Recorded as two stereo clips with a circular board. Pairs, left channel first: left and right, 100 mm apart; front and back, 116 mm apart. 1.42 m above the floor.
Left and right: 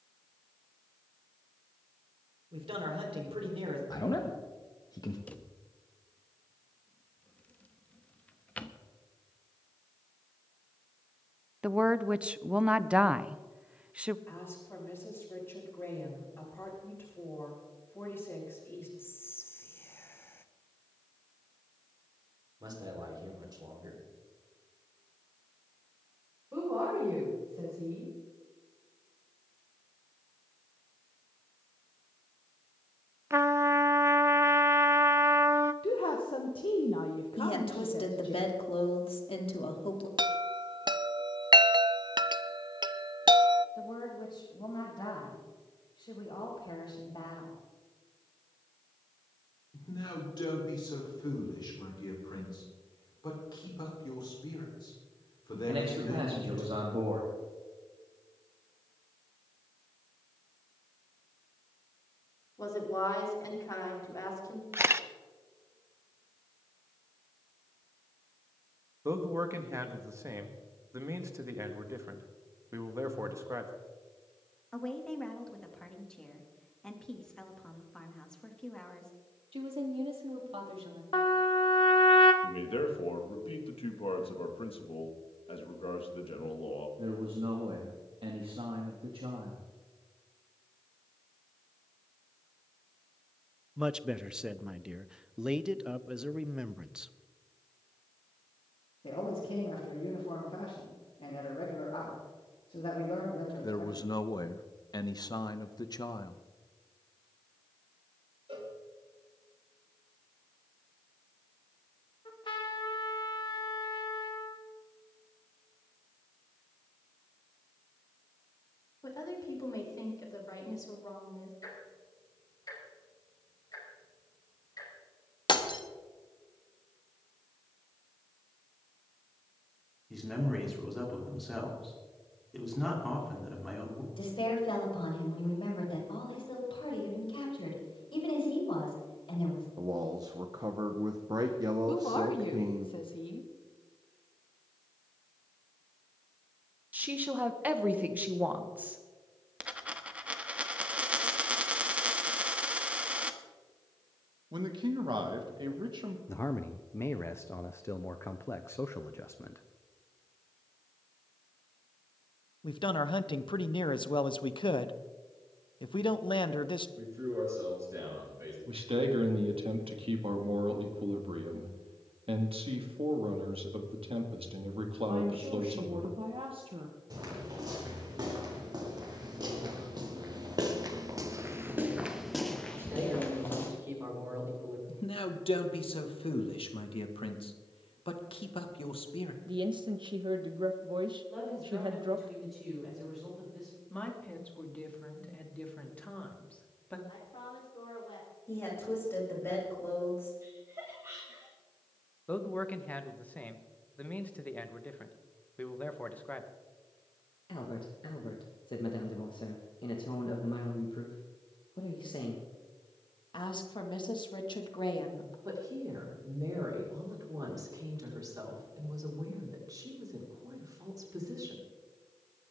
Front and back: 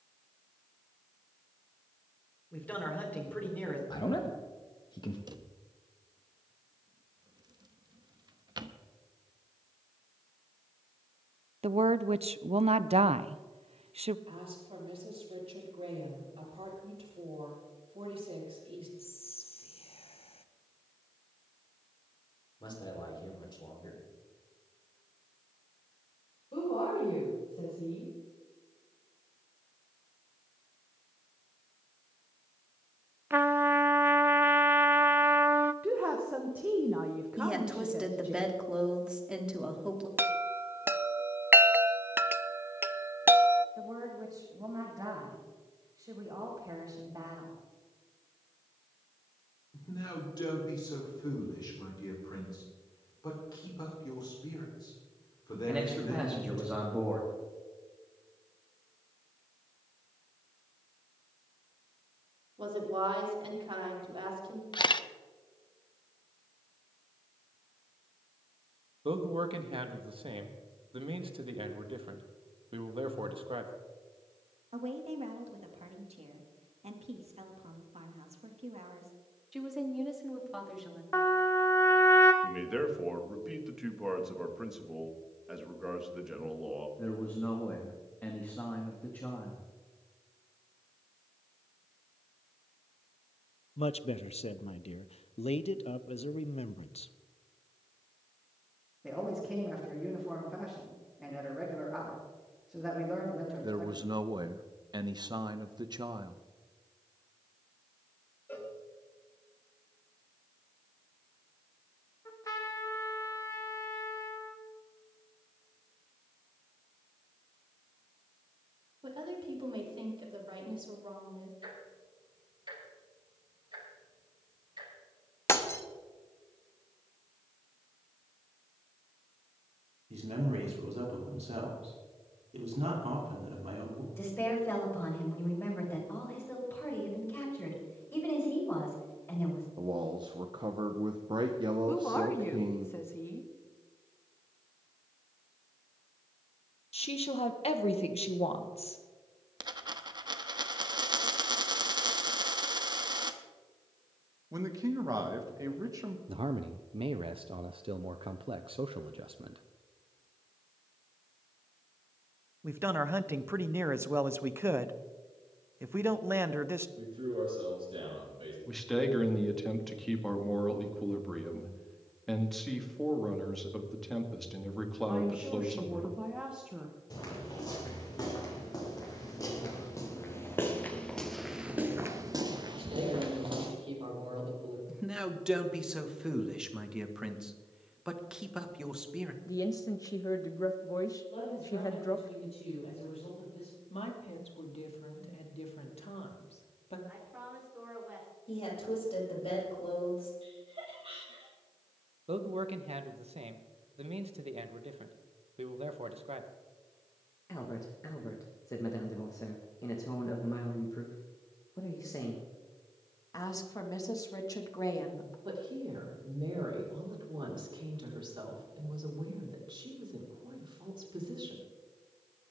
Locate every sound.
2.5 s a man speaking: 75° right, 4 m
3.9 s a man speaking: 45° left, 1.3 m
5.3 s a drawer: 160° left, 0.9 m
11.6 s a woman speaking: 165° right, 0.5 m
14.3 s a woman speaking: 155° left, 6 m
19.0 s whispering: 25° left, 1.0 m
22.6 s a man speaking: 45° right, 4.5 m
26.5 s a woman speaking: 25° right, 5.5 m
33.3 s a trumpet: 125° right, 0.6 m
35.8 s a woman speaking: 105° left, 1.5 m
37.4 s a woman speaking: 100° left, 3 m
40.2 s a chime: 110° right, 0.6 m
43.8 s a woman speaking: 125° left, 5 m
49.7 s a man speaking: 50° left, 4 m
55.7 s a man speaking: 100° right, 2.5 m
62.6 s a woman speaking: 140° left, 4.5 m
64.7 s a camera shutter: 30° right, 0.6 m
69.0 s a man speaking: 150° right, 1.8 m
74.7 s a woman speaking: 170° left, 2.5 m
79.5 s a woman speaking: 90° right, 3.5 m
81.1 s a trumpet: 65° left, 1.4 m
82.4 s a man speaking: 95° left, 2 m
87.0 s a man speaking: 75° right, 2 m
93.8 s a man speaking: 5° right, 0.6 m
99.0 s a man speaking: 90° left, 4 m
103.6 s a man speaking: 130° left, 1.1 m
108.5 s a cowbell: 70° right, 3 m
112.2 s a trumpet: 60° left, 3 m
119.0 s a woman speaking: 140° left, 4.5 m
121.6 s ticking: 140° left, 4.5 m
125.5 s breaking glass: 65° left, 1.3 m
130.1 s a man speaking: straight behind, 3.5 m
134.2 s a woman speaking: 70° left, 8.5 m
139.8 s a man speaking: 135° right, 1.0 m
141.9 s a woman speaking: 65° left, 2 m
146.9 s a woman speaking: 20° right, 1.6 m
149.6 s a dropped coin: 160° right, 1.0 m
154.5 s a man speaking: 125° right, 2 m
156.3 s a man speaking: 150° left, 0.6 m
162.6 s a man speaking: 115° left, 0.8 m
167.0 s a man speaking: 145° right, 7.5 m
168.7 s a man speaking: 90° right, 2 m
175.1 s a woman speaking: 100° right, 1.6 m
177.1 s footsteps: 50° right, 6.5 m; by 183.7 s 155° left, 3 m
182.7 s a man speaking: 155° right, 5.5 m
184.9 s a man speaking: 95° left, 1.9 m
189.5 s a woman speaking: 55° right, 1.5 m
191.3 s a woman speaking: straight ahead, 7.5 m
193.9 s a woman speaking: 15° left, 3 m
197.1 s a woman speaking: 100° left, 4 m
198.5 s a woman speaking: 25° left, 8 m
200.4 s laughter: 150° right, 2 m
202.3 s a man speaking: 165° left, 1.3 m
207.5 s a man speaking: 60° left, 1.9 m
213.3 s a woman speaking: 55° left, 2 m
215.4 s a woman speaking: 140° right, 5 m